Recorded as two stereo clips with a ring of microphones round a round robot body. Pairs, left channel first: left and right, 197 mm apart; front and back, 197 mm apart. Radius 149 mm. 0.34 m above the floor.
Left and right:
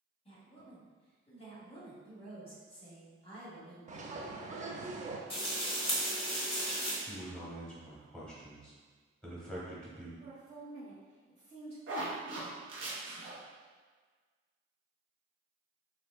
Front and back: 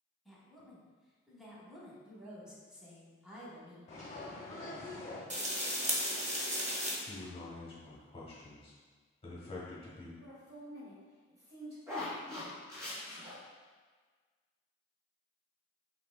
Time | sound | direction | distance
0.2 | a woman speaking | 95° left | 1.0 m
2.0 | a woman speaking | 100° left | 1.0 m
3.9 | a bird | 45° right | 0.6 m
5.3 | frying | 140° left | 0.8 m
7.1 | a man speaking | 10° left | 1.4 m
10.2 | a woman speaking | 145° right | 1.7 m
11.9 | a zipper | 105° right | 0.8 m